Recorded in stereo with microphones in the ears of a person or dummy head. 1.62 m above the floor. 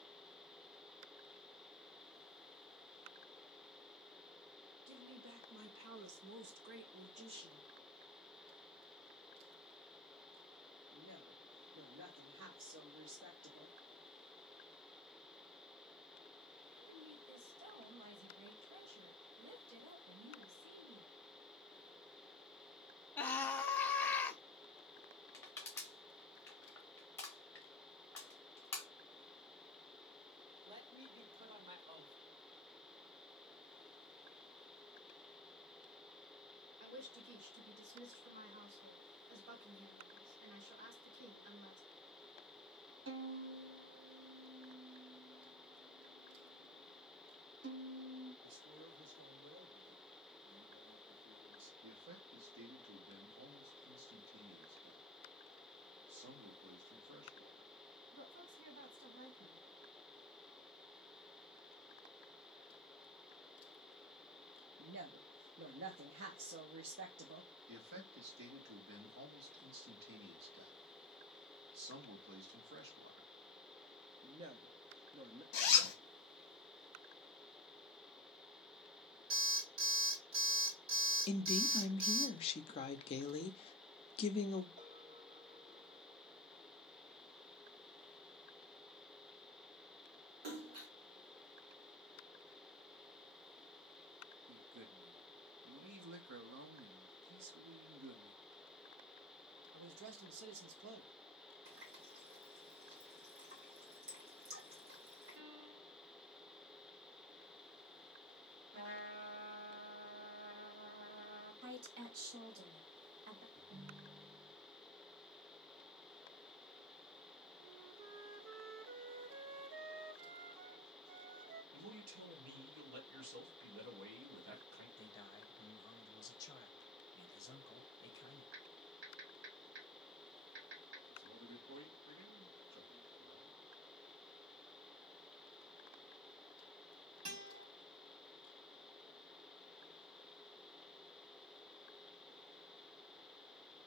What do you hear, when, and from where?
4.9 s a woman speaking: 80° right, 1.3 m; by 7.7 s 10° right (ahead or behind), 0.7 m
10.9 s a woman speaking: 80° right, 1.1 m
16.8 s a woman speaking: 30° right (ahead or behind), 1.0 m
23.2 s a scream: 10° left (ahead or behind), 0.6 m
25.3 s crushing: 20° left (ahead or behind), 1.0 m
30.6 s a man speaking: 25° right (ahead or behind), 0.8 m
36.8 s a woman speaking: 55° right (ahead or behind), 1.6 m
43.0 s a violin: 75° right (ahead or behind), 1.5 m
48.4 s a man speaking: 70° right (ahead or behind), 1.3 m
51.8 s a man speaking: 50° right (ahead or behind), 0.8 m
58.1 s a woman speaking: 60° right (ahead or behind), 1.7 m
64.8 s a woman speaking: 65° right (ahead or behind), 0.6 m
67.7 s a man speaking: 65° right (ahead or behind), 1.1 m
74.2 s a woman speaking: 35° right (ahead or behind), 0.5 m
75.5 s a zipper: 65° left (ahead or behind), 0.7 m
79.3 s an alarm clock: 60° right (ahead or behind), 1.3 m
81.3 s a woman speaking: 30° left (ahead or behind), 0.5 m
84.8 s a bell: 60° right (ahead or behind), 1.7 m
90.4 s a splash: 55° right (ahead or behind), 1.0 m
94.5 s a man speaking: 60° right (ahead or behind), 0.6 m
99.7 s a man speaking: 85° right, 0.7 m
101.7 s a running tap: 70° right (ahead or behind), 1.6 m
105.4 s a piano: 75° right (ahead or behind), 1.3 m
108.7 s a trumpet: 60° right (ahead or behind), 1.4 m
111.6 s a woman speaking: 60° right (ahead or behind), 1.2 m
113.5 s a ringtone: 40° right (ahead or behind), 1.3 m
117.6 s a flute: 65° right (ahead or behind), 0.6 m
121.7 s a man speaking: 65° right (ahead or behind), 1.5 m
125.0 s a man speaking: 15° left (ahead or behind), 0.9 m
128.5 s typing on a keyboard: 65° right (ahead or behind), 1.6 m
131.1 s a man speaking: 45° right (ahead or behind), 1.2 m
137.2 s a guitar: 55° right (ahead or behind), 1.9 m